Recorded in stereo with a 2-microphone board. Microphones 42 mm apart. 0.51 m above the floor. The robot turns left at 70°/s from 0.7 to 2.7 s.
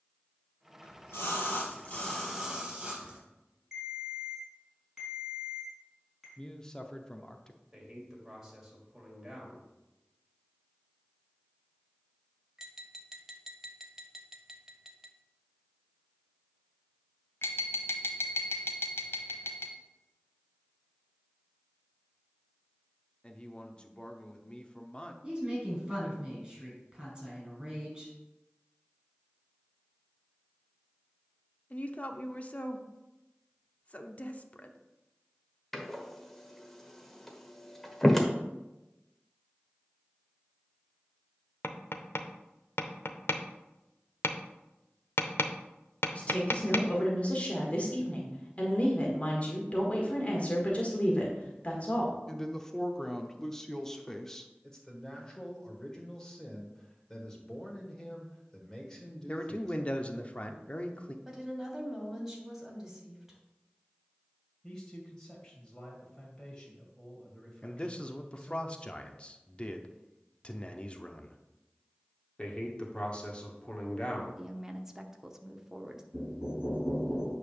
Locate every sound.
0.8 s a splash: 110° left, 3 m; by 3.2 s 20° right, 3 m
3.7 s a ringtone: 5° left (ahead or behind), 3.5 m
6.4 s a man speaking: 20° left (ahead or behind), 0.6 m
7.7 s a man speaking: 10° right (ahead or behind), 2.5 m
12.6 s tapping: 15° right (ahead or behind), 0.8 m
17.4 s tapping: 70° left (ahead or behind), 1.0 m
23.2 s a man speaking: 25° left (ahead or behind), 0.8 m
25.2 s a woman speaking: 20° right (ahead or behind), 4.5 m
31.7 s a woman speaking: 35° left (ahead or behind), 0.7 m
35.7 s a door slam: 5° left (ahead or behind), 1.1 m
41.6 s tapping: 70° left (ahead or behind), 0.7 m
46.1 s a woman speaking: 30° left (ahead or behind), 1.5 m
52.3 s a woman speaking: 10° left (ahead or behind), 0.8 m
54.6 s a man speaking: 15° left (ahead or behind), 1.5 m
59.3 s a man speaking: 30° left (ahead or behind), 0.8 m
61.2 s a woman speaking: 10° right (ahead or behind), 2.5 m
64.6 s a man speaking: 10° left (ahead or behind), 2 m
67.6 s a man speaking: 30° left (ahead or behind), 0.7 m
72.4 s a man speaking: 25° left (ahead or behind), 1.4 m
74.4 s a woman speaking: 10° right (ahead or behind), 0.8 m
76.1 s knocking: 10° right (ahead or behind), 4.5 m